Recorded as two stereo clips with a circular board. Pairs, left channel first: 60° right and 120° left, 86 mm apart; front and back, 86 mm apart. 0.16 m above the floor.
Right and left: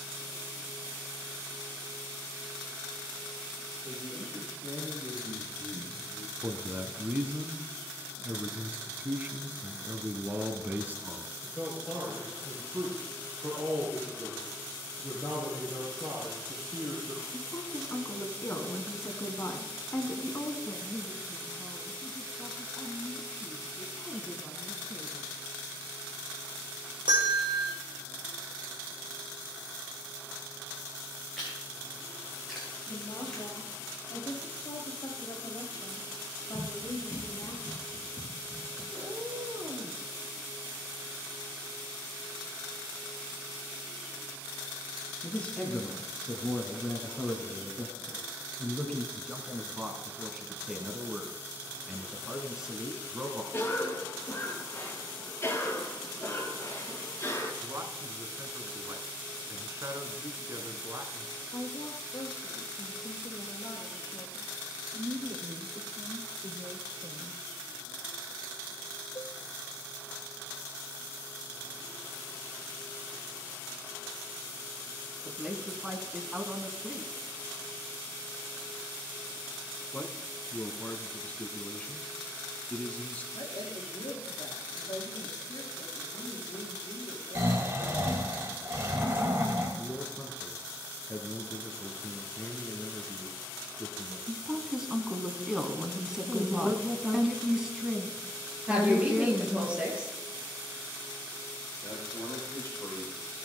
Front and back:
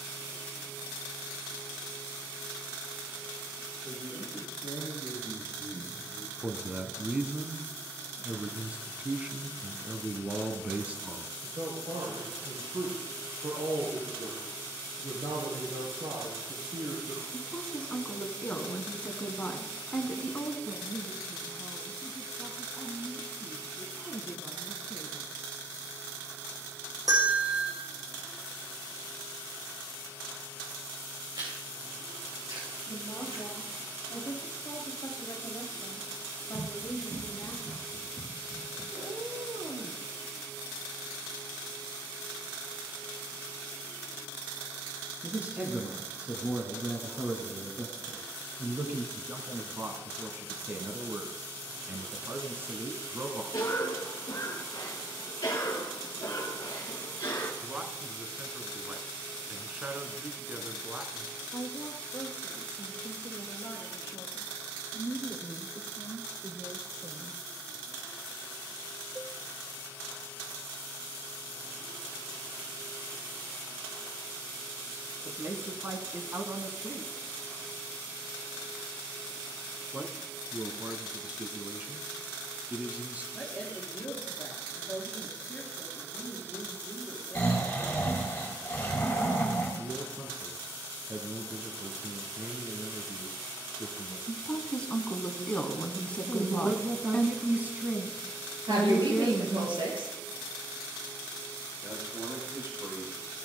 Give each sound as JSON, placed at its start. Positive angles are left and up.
{"t": 3.8, "sound": "a man speaking", "azimuth_deg": 155, "distance_m": 4.0}
{"t": 6.4, "sound": "a man speaking", "azimuth_deg": 140, "distance_m": 1.0}
{"t": 11.4, "sound": "a man speaking", "azimuth_deg": -160, "distance_m": 3.5}
{"t": 17.3, "sound": "a woman speaking", "azimuth_deg": -60, "distance_m": 1.5}
{"t": 20.6, "sound": "a woman speaking", "azimuth_deg": -115, "distance_m": 1.2}
{"t": 27.1, "sound": "a bell", "azimuth_deg": 135, "distance_m": 3.5}
{"t": 31.4, "sound": "chewing", "azimuth_deg": -145, "distance_m": 4.0}
{"t": 32.9, "sound": "a woman speaking", "azimuth_deg": -45, "distance_m": 2.5}
{"t": 36.5, "sound": "running footsteps", "azimuth_deg": -105, "distance_m": 3.0}
{"t": 38.9, "sound": "a cat meowing", "azimuth_deg": 160, "distance_m": 3.0}
{"t": 45.2, "sound": "a man speaking", "azimuth_deg": -125, "distance_m": 1.6}
{"t": 49.1, "sound": "a man speaking", "azimuth_deg": -165, "distance_m": 1.2}
{"t": 53.5, "sound": "a cough", "azimuth_deg": -20, "distance_m": 1.4}
{"t": 57.6, "sound": "a man speaking", "azimuth_deg": 115, "distance_m": 1.3}
{"t": 61.5, "sound": "a woman speaking", "azimuth_deg": -60, "distance_m": 2.0}
{"t": 64.9, "sound": "a woman speaking", "azimuth_deg": 110, "distance_m": 2.5}
{"t": 69.2, "sound": "a cowbell", "azimuth_deg": -100, "distance_m": 5.0}
{"t": 75.2, "sound": "a man speaking", "azimuth_deg": -165, "distance_m": 1.1}
{"t": 79.9, "sound": "a man speaking", "azimuth_deg": -120, "distance_m": 1.3}
{"t": 83.3, "sound": "a woman speaking", "azimuth_deg": -85, "distance_m": 5.0}
{"t": 87.3, "sound": "snoring", "azimuth_deg": 70, "distance_m": 3.5}
{"t": 89.8, "sound": "a man speaking", "azimuth_deg": -135, "distance_m": 1.7}
{"t": 94.3, "sound": "a woman speaking", "azimuth_deg": 50, "distance_m": 1.2}
{"t": 96.3, "sound": "a woman speaking", "azimuth_deg": -165, "distance_m": 1.1}
{"t": 98.7, "sound": "a woman speaking", "azimuth_deg": -165, "distance_m": 4.0}
{"t": 101.8, "sound": "a man speaking", "azimuth_deg": -120, "distance_m": 4.0}